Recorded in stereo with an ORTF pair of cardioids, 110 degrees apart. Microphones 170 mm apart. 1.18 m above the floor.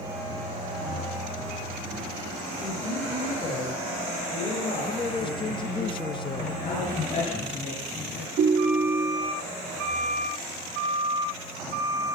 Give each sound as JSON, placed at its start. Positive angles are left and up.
{"t": 2.6, "sound": "a woman speaking", "azimuth_deg": 45, "distance_m": 4.5}
{"t": 4.8, "sound": "a man speaking", "azimuth_deg": 30, "distance_m": 0.8}
{"t": 6.4, "sound": "a woman speaking", "azimuth_deg": 45, "distance_m": 8.0}
{"t": 8.4, "sound": "a ringtone", "azimuth_deg": -50, "distance_m": 1.1}